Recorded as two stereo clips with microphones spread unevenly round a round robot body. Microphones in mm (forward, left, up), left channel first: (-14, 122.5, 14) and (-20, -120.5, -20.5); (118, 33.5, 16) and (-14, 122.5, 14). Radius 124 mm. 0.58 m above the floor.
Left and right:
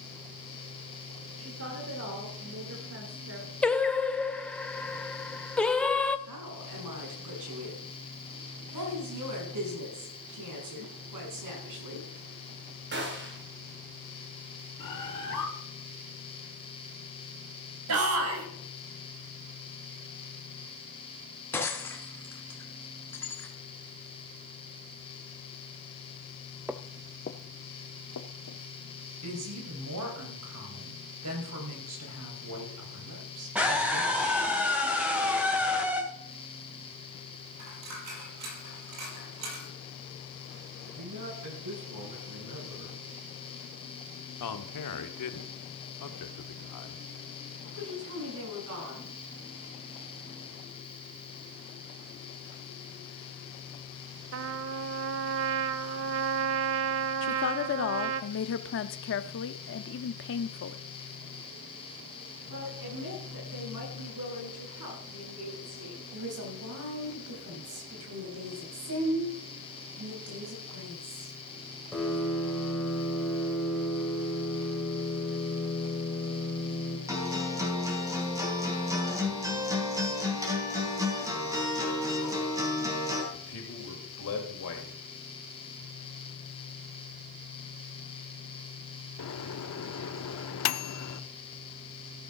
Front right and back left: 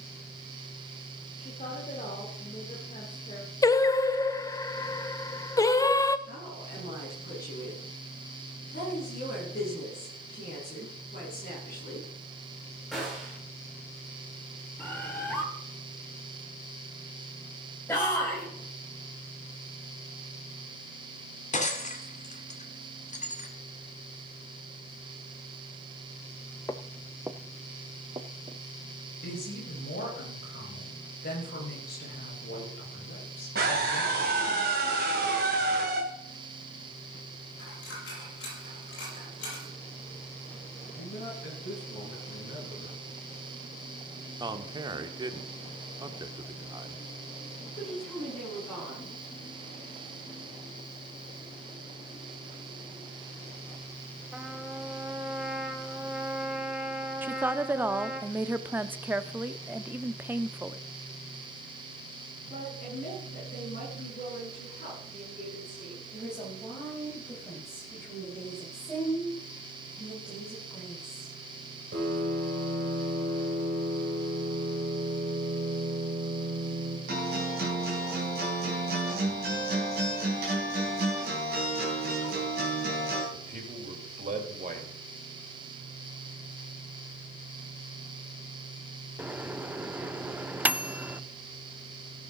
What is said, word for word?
She thought of it all and made her press carefully. How am I to put you in? That is your business, she answered quite snappishly. Die! It is even more uncommon than for males to have white upper lips. Do not at this moment remember. Tom Perry didn't, objected the guy. Could you tell me they were gone? She thought of it all and made her plans carefully and even painfully. But admit that they might be willing to help the invaded state. There is a wide difference between the days of sin and the days of grace. People were bled white.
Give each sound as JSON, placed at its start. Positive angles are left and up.
{"t": 1.4, "sound": "a woman speaking", "azimuth_deg": -90, "distance_m": 2.0}
{"t": 3.6, "sound": "singing", "azimuth_deg": -15, "distance_m": 0.5}
{"t": 6.3, "sound": "a woman speaking", "azimuth_deg": -90, "distance_m": 5.5}
{"t": 12.9, "sound": "a gunshot", "azimuth_deg": -125, "distance_m": 2.0}
{"t": 14.8, "sound": "a bird", "azimuth_deg": 45, "distance_m": 3.0}
{"t": 17.9, "sound": "a shout", "azimuth_deg": -115, "distance_m": 3.0}
{"t": 21.5, "sound": "breaking glass", "azimuth_deg": 10, "distance_m": 2.0}
{"t": 26.7, "sound": "footsteps", "azimuth_deg": 0, "distance_m": 0.6}
{"t": 29.2, "sound": "a woman speaking", "azimuth_deg": -70, "distance_m": 3.5}
{"t": 33.5, "sound": "a scream", "azimuth_deg": -175, "distance_m": 3.0}
{"t": 37.6, "sound": "a dropped coin", "azimuth_deg": -65, "distance_m": 4.5}
{"t": 40.9, "sound": "a man speaking", "azimuth_deg": -85, "distance_m": 8.0}
{"t": 44.4, "sound": "a man speaking", "azimuth_deg": 85, "distance_m": 1.2}
{"t": 47.6, "sound": "a woman speaking", "azimuth_deg": -120, "distance_m": 6.0}
{"t": 54.3, "sound": "a trumpet", "azimuth_deg": -130, "distance_m": 0.5}
{"t": 57.2, "sound": "a woman speaking", "azimuth_deg": 75, "distance_m": 0.7}
{"t": 62.4, "sound": "a woman speaking", "azimuth_deg": -100, "distance_m": 8.0}
{"t": 66.1, "sound": "a woman speaking", "azimuth_deg": -115, "distance_m": 3.5}
{"t": 71.9, "sound": "a piano", "azimuth_deg": -175, "distance_m": 3.0}
{"t": 77.1, "sound": "a guitar", "azimuth_deg": -170, "distance_m": 3.5}
{"t": 83.3, "sound": "a man speaking", "azimuth_deg": 115, "distance_m": 3.0}
{"t": 89.2, "sound": "a microwave", "azimuth_deg": 70, "distance_m": 0.8}